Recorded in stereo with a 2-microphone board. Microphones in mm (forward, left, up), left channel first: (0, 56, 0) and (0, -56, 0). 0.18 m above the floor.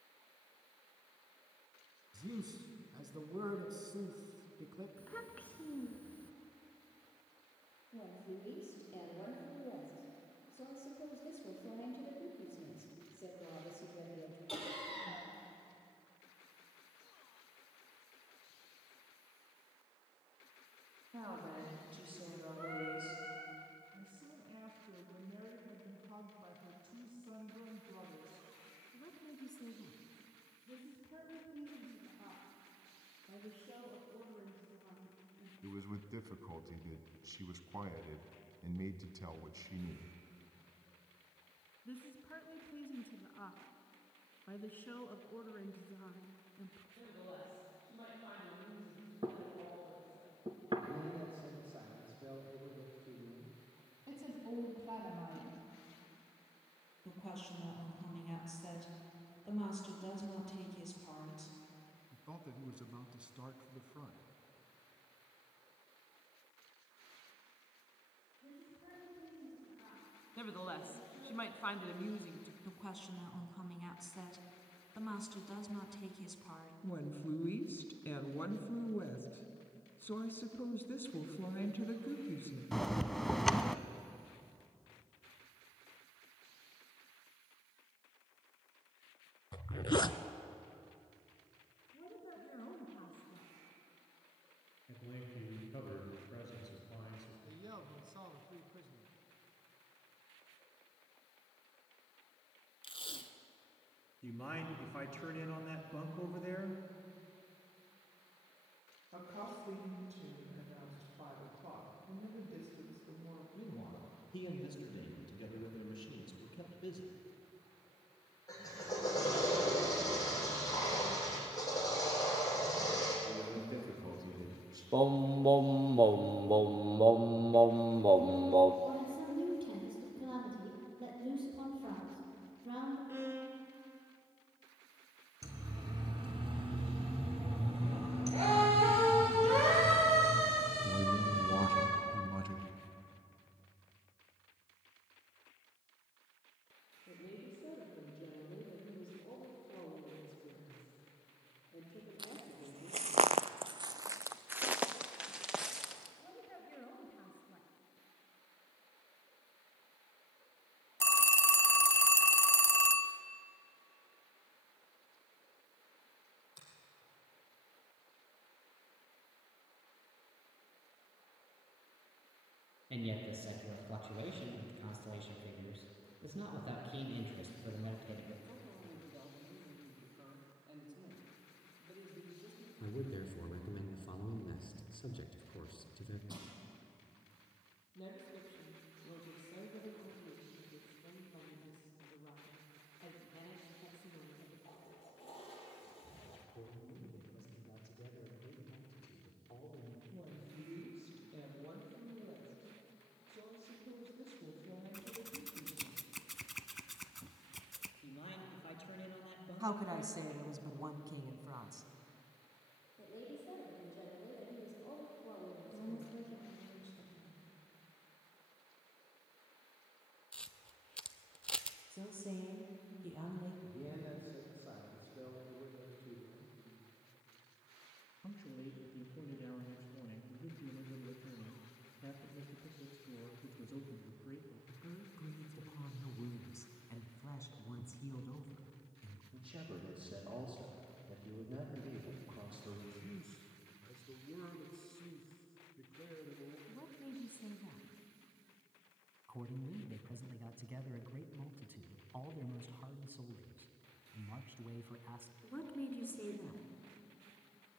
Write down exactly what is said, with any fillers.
Zeus has the word of sooth declared. Happy. One flew east and one flew west. So I suppose this will fly into the cuckoo's nest, said Rob as he read the entry. How then, Gisela Louise? And soon after, when Mary had been hugged by her two sunburned brothers. What made you say that? This is partly pleasing to the eye, by the show of order and salon. It was with difficulty that she was quieted and made to tell what she knew. This is partly pleasing to the eye, by the show of order and design. And nevertheless, you might find a reason to the man that said in silence fell over the two. It's an old plan of mine. The questioner on coming out said, the master does not take his part. He thought that he was about to start for the front. Nevertheless, she might find it amusing to... The questioner on coming out said, the master does not take his part. One flew east and one flew west. So I suppose this will fly into the cuckoo's nest. What about your own castle? At length he recovered the presence of flying. They yelled when saw the three prisoners. Do you mind if I turn in on that bunk over there? A costly tune announced five o'clock, and in the distance the more. Meanwhile, he and Mister Damon, together with their machines, were kept busy. Bom bom bom bom bom bom bom bom. When some new tempest of calamity let loose upon France, drowned. And yet this secular fluctuation of the constellation figures is not without keen interest for the meditative. I would therefore recommend the following list, subject of course to the next fiction was a cellular calculation of the extended loneliness of the rocket as the vanished hexagon of the ball. For the unit must be brought together in great multitude of all in one fused and one from the west. So I suppose this will fly into the cuckoo's nest. Do you mind if I turn in on that bunk? How could I say there was but one king in France? The lady said to him gently that he was overflowing with his pleasure. So saying, he unlinked the end that said silence fell over the two. Punctually at the appointed hour next morning, the good humor of the attorney tapped at Mister Pickwick's door, which was opened with great hope. The bird breathed upon her wounds, and flesh at once healed over. The shepherd had said also that he would not be able to cross the river. As the word of sooth declared of old. What made you say that? Accordingly, they presently got together a great multitude, all their most hardened soldiers, and marched away for Ascalon. What made you say that?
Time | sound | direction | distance
2.1 | a man speaking | 40° right (ahead or behind) | 2 m
5.0 | a child speaking | 15° left (ahead or behind) | 1.5 m
7.9 | a woman speaking | 20° left (ahead or behind) | 6 m
14.5 | laughter | 5° left (ahead or behind) | 7 m
21.1 | a woman speaking | 50° right (ahead or behind) | 6.5 m
22.6 | singing | 10° left (ahead or behind) | 5 m
23.9 | a woman speaking | 50° right (ahead or behind) | 2 m
28.9 | a woman speaking | 35° left (ahead or behind) | 1.7 m
30.7 | a woman speaking | 70° right (ahead or behind) | 4 m
35.6 | a man speaking | 35° right (ahead or behind) | 1.1 m
41.9 | a woman speaking | 15° left (ahead or behind) | 1.6 m
47.0 | a woman speaking | 40° right (ahead or behind) | 6.5 m
49.2 | knocking | 50° right (ahead or behind) | 1.6 m
50.8 | a man speaking | 40° right (ahead or behind) | 5 m
54.1 | a woman speaking | 35° right (ahead or behind) | 6 m
57.0 | a woman speaking | 5° left (ahead or behind) | 5 m
62.1 | a man speaking | 10° right (ahead or behind) | 1.4 m
68.4 | a woman speaking | 30° right (ahead or behind) | 8.5 m
70.4 | a woman speaking | 15° left (ahead or behind) | 1.5 m
72.7 | a woman speaking | centre (ahead or behind) | 1.9 m
76.8 | a woman speaking | 20° left (ahead or behind) | 1.6 m
82.7 | a bell | centre (ahead or behind) | 0.6 m
89.5 | a zipper | 40° left (ahead or behind) | 0.7 m
91.9 | a woman speaking | 50° left (ahead or behind) | 2.5 m
94.9 | a man speaking | 35° left (ahead or behind) | 3.5 m
97.4 | a man speaking | 40° right (ahead or behind) | 1.5 m
102.8 | tape being pulled | 55° left (ahead or behind) | 1.1 m
104.2 | a man speaking | 5° left (ahead or behind) | 2 m
109.1 | a woman speaking | 75° right (ahead or behind) | 7 m
113.5 | a man speaking | 40° left (ahead or behind) | 4 m
118.5 | a drill | 30° left (ahead or behind) | 8.5 m
123.2 | a man speaking | 35° right (ahead or behind) | 4 m
124.9 | singing | 35° right (ahead or behind) | 1.2 m
128.8 | a woman speaking | 50° right (ahead or behind) | 6 m
133.1 | a violin | 20° right (ahead or behind) | 1.1 m
135.4 | a siren | 30° right (ahead or behind) | 2.5 m
140.8 | a man speaking | 50° right (ahead or behind) | 1.7 m
147.1 | a woman speaking | 45° left (ahead or behind) | 7 m
152.2 | footsteps | 45° right (ahead or behind) | 0.9 m
156.2 | a woman speaking | 10° left (ahead or behind) | 2.5 m
161.0 | a phone ringing | 25° left (ahead or behind) | 0.6 m
166.6 | a finger snap | 40° left (ahead or behind) | 5 m
172.9 | a man speaking | 60° right (ahead or behind) | 3 m
178.4 | a man speaking | 40° right (ahead or behind) | 5 m
182.8 | a man speaking | 50° left (ahead or behind) | 2 m
186.3 | crushing | 40° right (ahead or behind) | 5 m
187.9 | a woman speaking | 45° left (ahead or behind) | 6.5 m
194.7 | a toilet flushing | 55° left (ahead or behind) | 3.5 m
196.5 | a man speaking | 55° left (ahead or behind) | 6.5 m
200.1 | a woman speaking | 65° right (ahead or behind) | 6 m
204.9 | scissors | centre (ahead or behind) | 0.8 m
208.0 | a man speaking | 65° left (ahead or behind) | 2.5 m
209.6 | a woman speaking | 35° right (ahead or behind) | 1.4 m
213.0 | a woman speaking | 25° left (ahead or behind) | 7.5 m
215.7 | a woman speaking | 15° left (ahead or behind) | 6 m
220.3 | a camera shutter | 10° left (ahead or behind) | 0.8 m
221.9 | a woman speaking | 20° right (ahead or behind) | 4.5 m
223.6 | a man speaking | 20° right (ahead or behind) | 5.5 m
228.2 | a man speaking | 20° left (ahead or behind) | 1.8 m
234.7 | a woman speaking | 25° left (ahead or behind) | 1.9 m
239.3 | a man speaking | 55° right (ahead or behind) | 6 m
242.9 | a man speaking | 5° left (ahead or behind) | 2.5 m
246.7 | a woman speaking | 15° left (ahead or behind) | 1.4 m
249.3 | a man speaking | 15° right (ahead or behind) | 1.2 m
255.4 | a woman speaking | 15° left (ahead or behind) | 2 m